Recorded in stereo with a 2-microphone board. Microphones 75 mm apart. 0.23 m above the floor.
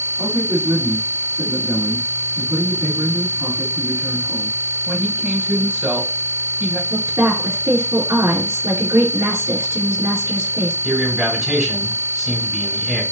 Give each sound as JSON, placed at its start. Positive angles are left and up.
{"t": 0.2, "sound": "a man speaking", "side_deg": -45, "distance_m": 2.5}
{"t": 4.9, "sound": "a man speaking", "side_deg": -20, "distance_m": 1.1}
{"t": 6.9, "sound": "a woman speaking", "side_deg": -45, "distance_m": 3.0}
{"t": 10.8, "sound": "a man speaking", "side_deg": -5, "distance_m": 2.0}